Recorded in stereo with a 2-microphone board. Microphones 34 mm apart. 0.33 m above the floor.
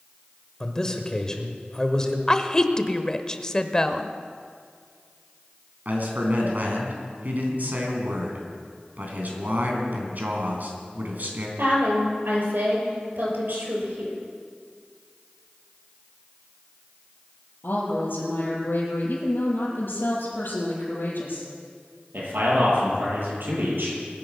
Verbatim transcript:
On this occasion, I was able... I hate to be rich, said Belle. As for Ned Land, he didn't say a word, but his wide jaws would have scared... Alan, I said, felt its truth here. All girls admire bravery, even though not themselves personally courageous. They filed off in parties of two each.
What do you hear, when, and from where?
0.6 s a man speaking: 20° left (ahead or behind), 1.4 m
2.3 s a woman speaking: 20° left (ahead or behind), 0.8 m
5.8 s a man speaking: 55° right (ahead or behind), 3 m
11.6 s a woman speaking: 70° right (ahead or behind), 6.5 m
17.6 s a woman speaking: 80° left, 5.5 m
22.1 s a man speaking: 80° right, 7.5 m